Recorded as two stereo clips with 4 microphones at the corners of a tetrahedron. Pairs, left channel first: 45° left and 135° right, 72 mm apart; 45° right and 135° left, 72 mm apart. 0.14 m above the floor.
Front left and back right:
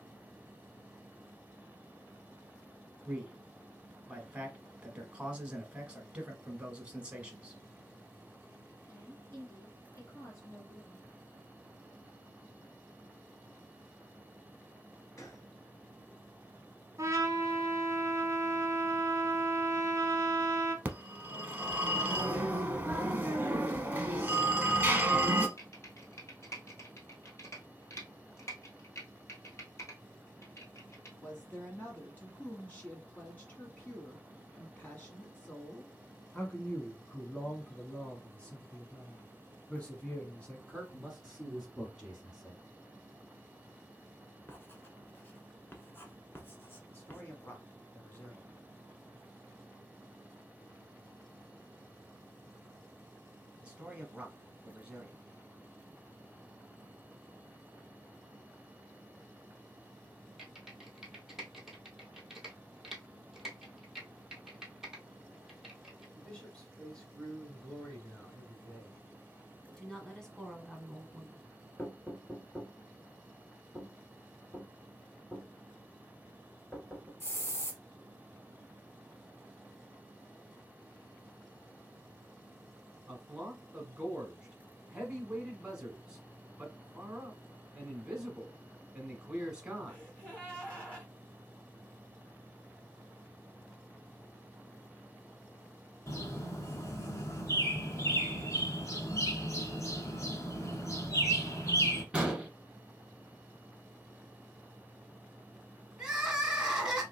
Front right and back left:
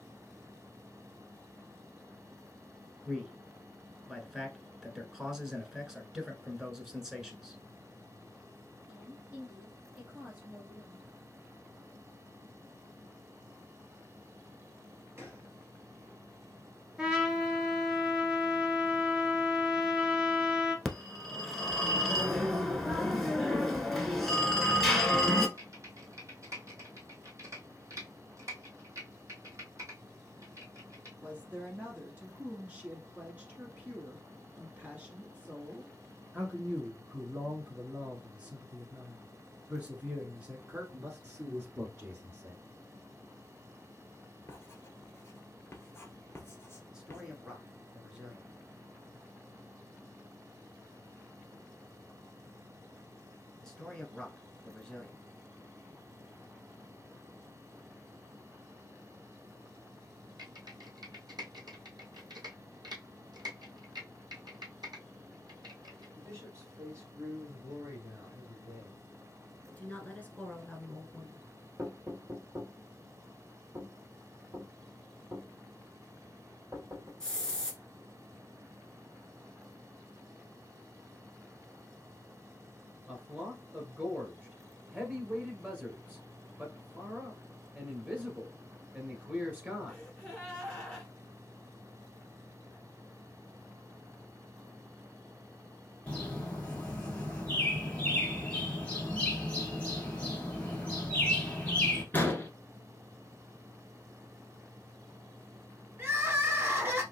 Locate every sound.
3.0 s a man speaking: 165° right, 1.0 m
8.9 s a woman speaking: 65° left, 1.5 m
15.2 s a gunshot: 85° left, 1.3 m
17.0 s a trumpet: 155° right, 1.1 m
20.9 s a phone ringing: 135° right, 0.7 m
25.6 s typing on a keyboard: 95° left, 1.3 m
31.2 s a woman speaking: 90° left, 1.6 m
36.3 s a man speaking: 90° left, 1.1 m
40.7 s a man speaking: 145° left, 1.1 m
44.5 s writing: 5° right, 1.0 m
46.9 s a man speaking: 65° left, 1.1 m
53.6 s a man speaking: 105° right, 1.0 m
60.4 s typing on a keyboard: 140° left, 0.9 m
66.2 s a man speaking: 110° left, 2 m
69.7 s a woman speaking: 25° right, 1.1 m
71.8 s knocking: 100° left, 1.9 m
77.2 s a hiss: 30° left, 0.9 m
83.1 s a man speaking: 165° left, 1.5 m
89.9 s a gasp: 15° left, 1.4 m
96.1 s a bird: 20° left, 1.3 m
102.1 s an explosion: 70° right, 1.4 m
106.0 s crying: 150° left, 1.2 m